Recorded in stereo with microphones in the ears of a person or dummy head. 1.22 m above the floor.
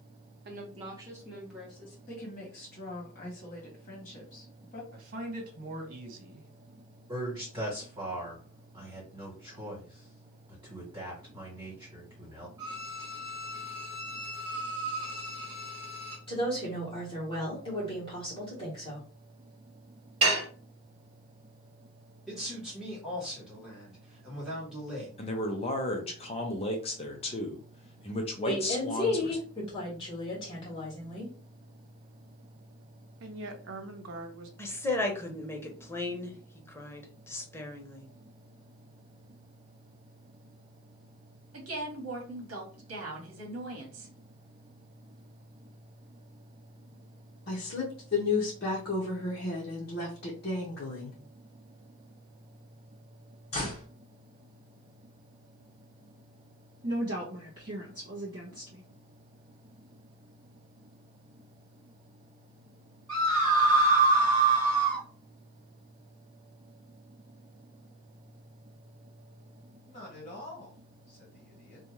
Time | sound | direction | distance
0.5 | a woman speaking | 50° right (ahead or behind) | 0.8 m
2.1 | a woman speaking | 45° left (ahead or behind) | 1.2 m
4.9 | a man speaking | 55° right (ahead or behind) | 1.2 m
7.1 | a man speaking | 25° right (ahead or behind) | 1.5 m
12.6 | a violin | 20° right (ahead or behind) | 1.4 m
16.3 | a woman speaking | 25° left (ahead or behind) | 1.4 m
20.2 | dishes clattering | 35° right (ahead or behind) | 0.9 m
22.3 | a man speaking | 5° right (ahead or behind) | 1.3 m
25.2 | a man speaking | 25° left (ahead or behind) | 0.6 m
28.4 | a woman speaking | 25° left (ahead or behind) | 1.4 m
33.2 | a woman speaking | 75° right (ahead or behind) | 0.7 m
34.6 | a woman speaking | 10° left (ahead or behind) | 0.7 m
41.5 | a woman speaking | 75° right (ahead or behind) | 1.0 m
47.5 | a woman speaking | 45° left (ahead or behind) | 0.8 m
53.5 | a door slam | 35° left (ahead or behind) | 1.7 m
56.8 | a woman speaking | 45° right (ahead or behind) | 1.3 m
63.1 | a scream | centre (ahead or behind) | 1.4 m
69.9 | a man speaking | 35° left (ahead or behind) | 1.6 m